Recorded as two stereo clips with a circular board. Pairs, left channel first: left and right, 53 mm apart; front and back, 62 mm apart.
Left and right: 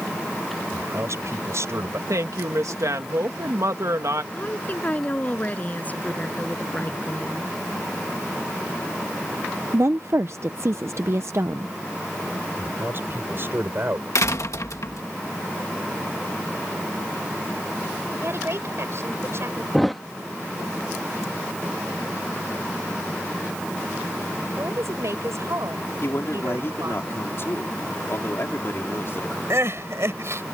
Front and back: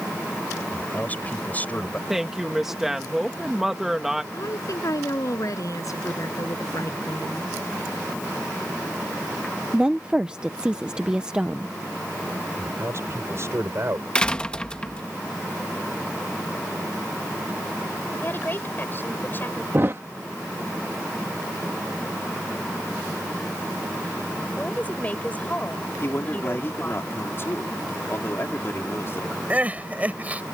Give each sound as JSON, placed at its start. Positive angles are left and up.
{"t": 0.7, "sound": "a man speaking", "azimuth_deg": -65}
{"t": 2.1, "sound": "a woman speaking", "azimuth_deg": -95}
{"t": 4.3, "sound": "a woman speaking", "azimuth_deg": 30}
{"t": 9.7, "sound": "a woman speaking", "azimuth_deg": -105}
{"t": 12.6, "sound": "a man speaking", "azimuth_deg": -135}
{"t": 14.2, "sound": "a door slam", "azimuth_deg": 75}
{"t": 18.2, "sound": "a woman speaking", "azimuth_deg": -55}
{"t": 19.7, "sound": "a thud", "azimuth_deg": 175}
{"t": 24.6, "sound": "a woman speaking", "azimuth_deg": -65}
{"t": 26.0, "sound": "a man speaking", "azimuth_deg": 50}
{"t": 29.5, "sound": "crying", "azimuth_deg": -115}